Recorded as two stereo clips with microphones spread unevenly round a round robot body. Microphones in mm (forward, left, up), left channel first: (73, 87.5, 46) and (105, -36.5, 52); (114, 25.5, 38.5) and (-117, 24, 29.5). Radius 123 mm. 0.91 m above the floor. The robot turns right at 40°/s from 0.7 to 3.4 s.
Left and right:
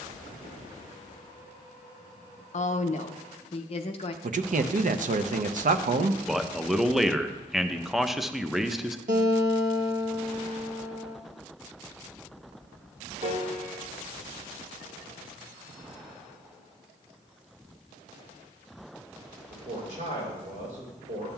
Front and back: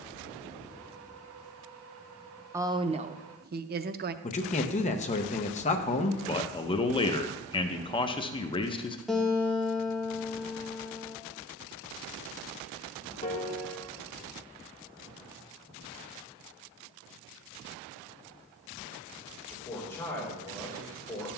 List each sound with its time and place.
2.5 s a woman speaking: 105° left, 0.5 m; by 4.1 s 140° left, 0.5 m
4.2 s a man speaking: 60° right, 0.6 m
6.3 s a man speaking: 20° left, 0.5 m
9.1 s a guitar: 90° right, 1.1 m
13.2 s a piano: 60° right, 0.9 m
19.5 s a man speaking: 80° right, 3.5 m